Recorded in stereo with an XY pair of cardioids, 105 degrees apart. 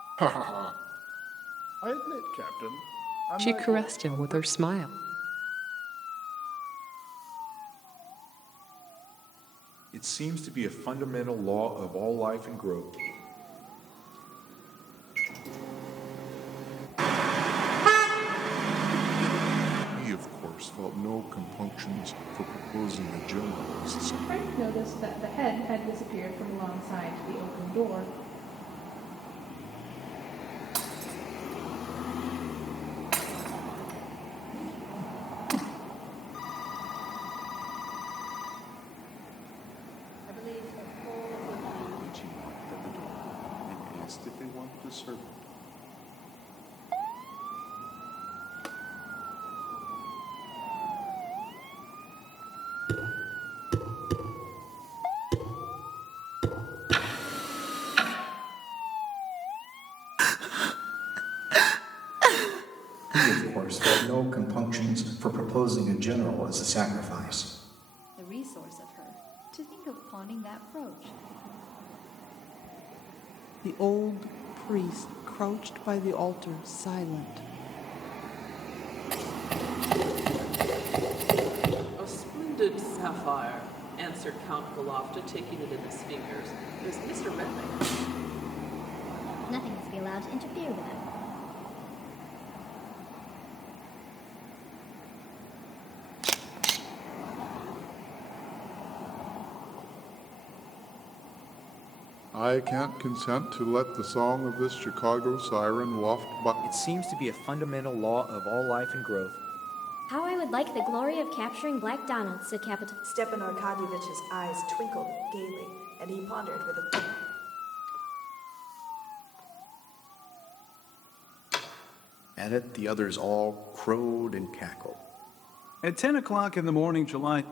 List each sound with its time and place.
0.2 s laughter: 55° right, 0.8 m
1.8 s a man speaking: 10° right, 1.3 m
3.4 s a woman speaking: 25° right, 0.6 m
9.9 s a man speaking: 50° right, 1.7 m
12.9 s a microwave: 60° right, 0.7 m
17.0 s a car horn: 65° right, 4.5 m
19.9 s a man speaking: 55° right, 0.7 m
24.3 s a woman speaking: 65° right, 2.5 m
30.8 s breaking glass: 70° right, 5.5 m
34.5 s a whoosh: 5° right, 1.2 m
36.3 s a phone ringing: 65° left, 3.5 m
40.3 s a woman speaking: 40° right, 4 m
42.0 s a man speaking: 20° left, 2 m
48.6 s tapping: straight ahead, 1.0 m
52.9 s a thud: 40° right, 4.5 m
56.9 s ticking: 40° right, 3.5 m
60.2 s crying: 55° right, 0.5 m
63.1 s a man speaking: 65° right, 5 m
68.2 s a woman speaking: 30° left, 2.5 m
73.6 s a woman speaking: 65° left, 0.9 m
79.1 s running footsteps: 50° right, 6 m
82.0 s a woman speaking: 55° right, 4 m
87.8 s a snare drum: 30° right, 1.8 m
89.5 s a woman speaking: 25° left, 1.4 m
96.2 s a camera shutter: 45° right, 0.8 m
102.3 s a man speaking: 20° right, 1.0 m
106.6 s a man speaking: straight ahead, 0.7 m
110.1 s a woman speaking: 15° left, 1.7 m
113.0 s a woman speaking: 50° right, 4 m
116.9 s a door slam: 55° left, 2.5 m
122.4 s a man speaking: 65° left, 1.0 m
125.8 s a man speaking: 50° left, 0.6 m